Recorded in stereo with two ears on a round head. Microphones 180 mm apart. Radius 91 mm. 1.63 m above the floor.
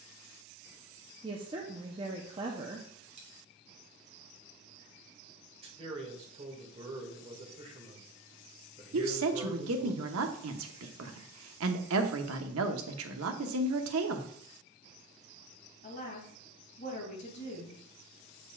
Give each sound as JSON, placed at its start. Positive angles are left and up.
{"t": 1.2, "sound": "a woman speaking", "side_deg": -25, "distance_m": 0.8}
{"t": 3.2, "sound": "a dropped coin", "side_deg": -30, "distance_m": 2.0}
{"t": 5.6, "sound": "a man speaking", "side_deg": -30, "distance_m": 2.0}
{"t": 8.9, "sound": "a woman speaking", "side_deg": -75, "distance_m": 1.0}
{"t": 15.8, "sound": "a woman speaking", "side_deg": 40, "distance_m": 3.0}